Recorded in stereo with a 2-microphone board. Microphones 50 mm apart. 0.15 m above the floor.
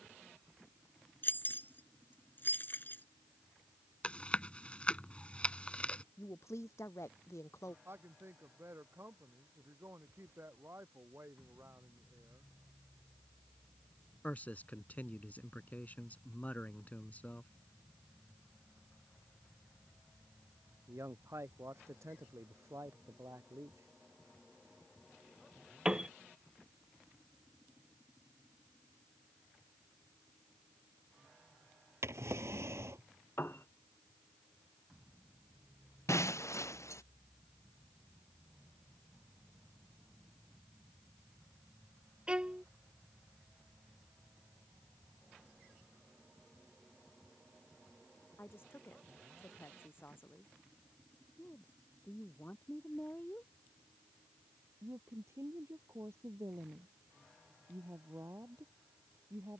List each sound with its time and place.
1.2 s keys jangling: 45° left (ahead or behind)
4.0 s chewing: 25° left (ahead or behind)
6.2 s a woman speaking: 75° left (ahead or behind)
7.8 s a man speaking: 55° right (ahead or behind)
14.2 s a man speaking: 35° left (ahead or behind)
20.9 s a man speaking: 70° right (ahead or behind)
25.9 s a piano: 15° right (ahead or behind)
32.0 s a drawer: 70° right (ahead or behind)
33.4 s a piano: 50° left (ahead or behind)
36.1 s breaking glass: 80° left
42.3 s a violin: 20° right (ahead or behind)
48.4 s a woman speaking: 50° left (ahead or behind)
51.4 s a woman speaking: 40° left (ahead or behind)
54.8 s a woman speaking: 70° right (ahead or behind)